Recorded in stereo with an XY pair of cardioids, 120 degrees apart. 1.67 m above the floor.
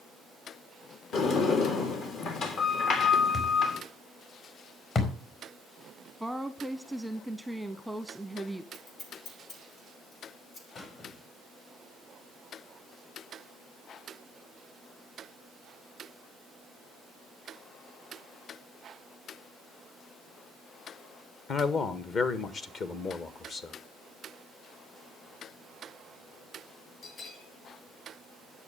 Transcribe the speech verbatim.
Varro placed his infantry in close and heavy and I longed very much to kill a Morlock or so.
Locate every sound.
1.1 s a sliding door: 60° left, 3.5 m
3.3 s a thud: 50° left, 4.5 m
6.2 s a woman speaking: straight ahead, 0.8 m
8.7 s scissors: 65° left, 8.5 m
10.8 s a squeak: 50° left, 4.5 m
21.5 s a man speaking: 45° left, 1.6 m
27.0 s a bell: 40° left, 6.5 m